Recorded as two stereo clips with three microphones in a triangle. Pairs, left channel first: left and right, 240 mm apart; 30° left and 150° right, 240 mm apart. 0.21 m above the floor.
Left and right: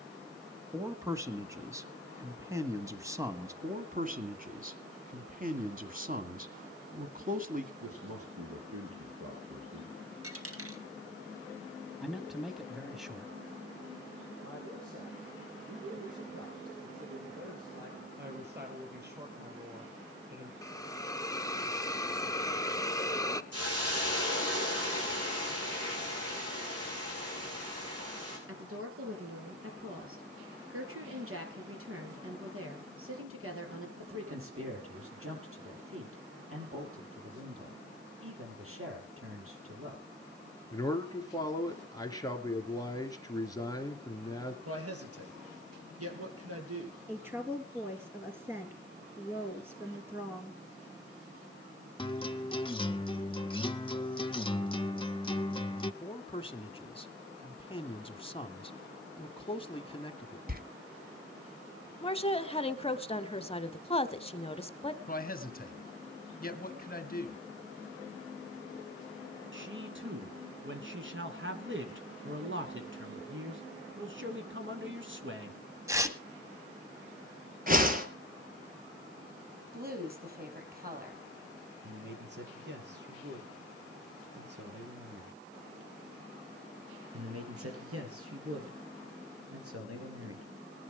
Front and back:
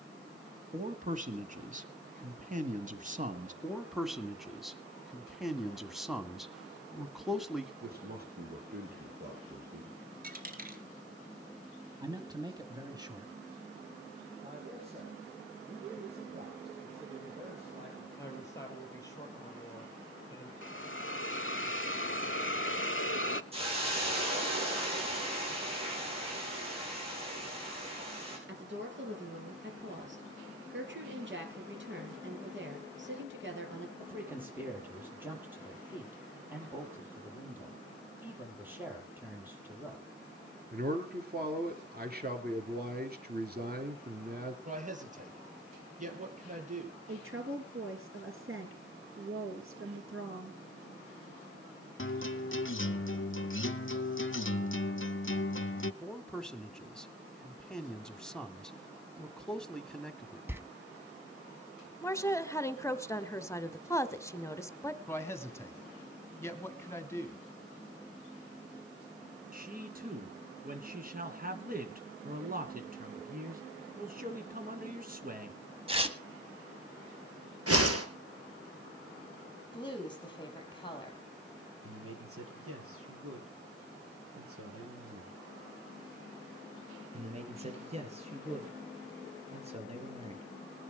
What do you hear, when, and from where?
0.7 s a man speaking: 155° right, 1.5 m
3.6 s a man speaking: 60° right, 1.7 m
7.8 s a man speaking: 100° right, 4 m
10.2 s a dropped coin: 100° right, 1.9 m
12.0 s a man speaking: 175° right, 1.1 m
14.4 s a man speaking: 85° right, 5 m
18.2 s a woman speaking: 45° right, 5 m
20.6 s a hiss: 20° left, 0.7 m
23.5 s a hiss: 85° right, 6.5 m
28.5 s a woman speaking: 110° right, 5.5 m
34.0 s a man speaking: 70° right, 6 m
40.7 s a man speaking: 165° left, 2.5 m
44.6 s a man speaking: 90° right, 4 m
47.1 s a woman speaking: 170° right, 4 m
52.0 s a guitar: 25° left, 0.6 m
56.0 s a man speaking: 115° left, 1.0 m
60.5 s a door slam: 75° right, 1.0 m
62.0 s a woman speaking: 90° left, 1.0 m
65.1 s a man speaking: 100° left, 1.4 m
69.5 s a man speaking: 105° right, 2.5 m
75.9 s tearing paper: 145° right, 1.4 m
77.7 s a whoosh: 145° right, 2.5 m
79.7 s a woman speaking: 40° right, 4.5 m
81.8 s a man speaking: 130° right, 4.5 m
87.1 s a man speaking: 85° right, 4 m